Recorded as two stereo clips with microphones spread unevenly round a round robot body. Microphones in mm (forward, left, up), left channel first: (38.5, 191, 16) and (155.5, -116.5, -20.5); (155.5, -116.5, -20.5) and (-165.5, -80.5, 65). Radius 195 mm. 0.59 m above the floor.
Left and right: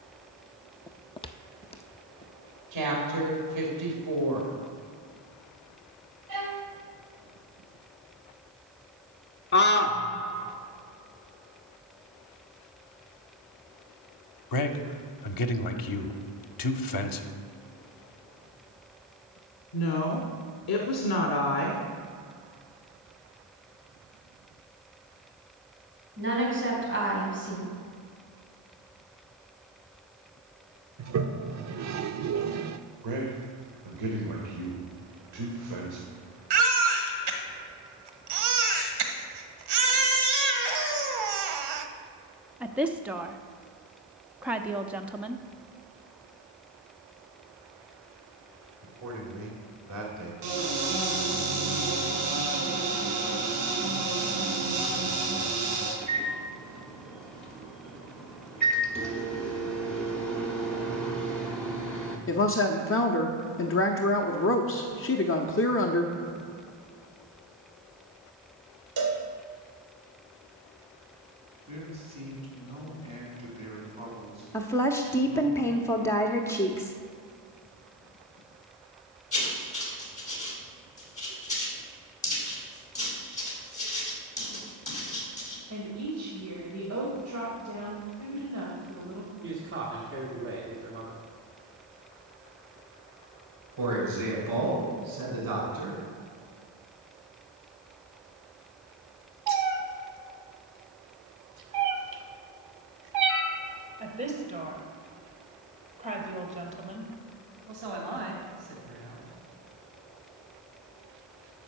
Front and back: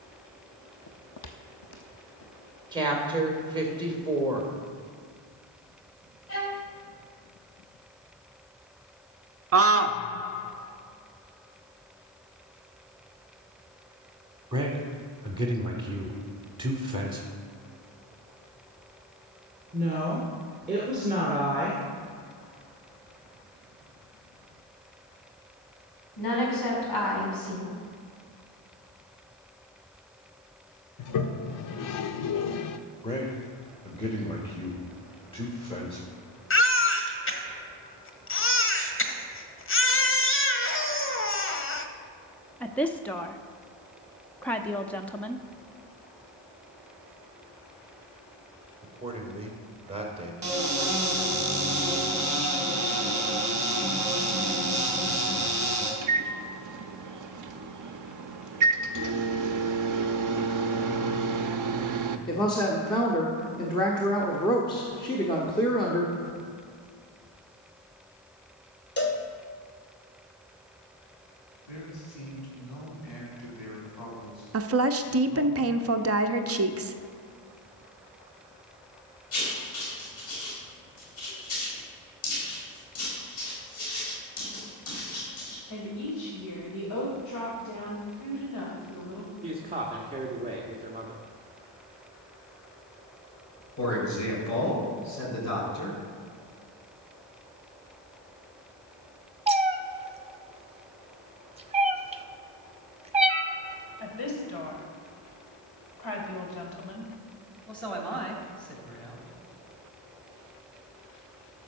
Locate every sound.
0.9 s footsteps: 45° left, 0.6 m; by 2.3 s 40° left, 2 m
2.7 s a woman speaking: 105° right, 2.5 m
6.3 s a violin: 50° right, 3.5 m
9.5 s a scream: 145° left, 0.6 m
14.5 s a man speaking: 90° left, 1.1 m
19.7 s a woman speaking: 90° left, 1.4 m
26.2 s a woman speaking: 15° right, 4.5 m
31.0 s a toilet flushing: 30° right, 0.8 m
33.0 s a man speaking: 75° right, 1.8 m
36.5 s a baby crying: 65° right, 1.2 m
42.6 s a woman speaking: 10° right, 0.6 m
48.8 s a man speaking: 110° right, 2.5 m
50.4 s a cupboard door: 115° right, 4 m
56.0 s a microwave: 155° right, 0.7 m
62.3 s a woman speaking: 60° left, 0.9 m
69.0 s a cowbell: 55° right, 2.5 m
71.7 s a man speaking: 5° left, 5 m
74.5 s a woman speaking: 160° right, 0.7 m
79.3 s writing: 40° left, 4 m
85.7 s a woman speaking: 30° right, 3 m
89.4 s a man speaking: 105° right, 1.5 m
93.8 s a man speaking: 45° right, 4.5 m
99.5 s a cat meowing: 120° right, 0.9 m
104.0 s a woman speaking: straight ahead, 2.5 m
107.7 s a man speaking: 90° right, 3.5 m